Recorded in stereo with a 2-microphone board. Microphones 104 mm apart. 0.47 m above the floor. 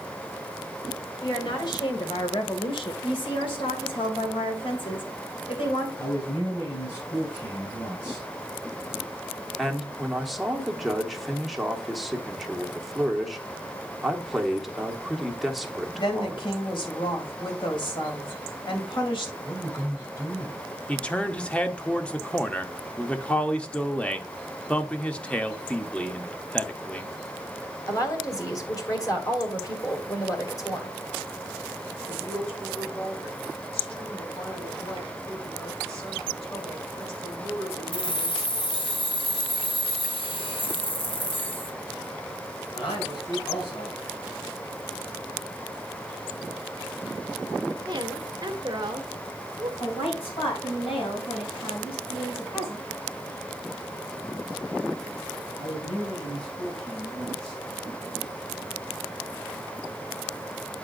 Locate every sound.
1.2 s a woman speaking: 40° left (ahead or behind), 1.9 m; by 2.9 s 60° left (ahead or behind), 1.4 m
3.0 s a woman speaking: 60° left (ahead or behind), 2.5 m
6.0 s a man speaking: 40° left (ahead or behind), 4.5 m
9.6 s a man speaking: centre (ahead or behind), 1.0 m
15.9 s a woman speaking: 55° left (ahead or behind), 2.5 m
19.4 s a man speaking: 35° left (ahead or behind), 1.6 m
20.9 s a man speaking: 10° left (ahead or behind), 0.7 m
27.9 s a woman speaking: 35° left (ahead or behind), 2.0 m
32.1 s a woman speaking: 65° left (ahead or behind), 5.5 m
37.9 s keys jangling: 60° left (ahead or behind), 1.3 m
42.7 s a man speaking: 45° left (ahead or behind), 4.5 m
47.9 s a woman speaking: 40° right (ahead or behind), 0.9 m
49.8 s a woman speaking: 60° left (ahead or behind), 2.5 m
55.6 s a man speaking: 65° left (ahead or behind), 4.5 m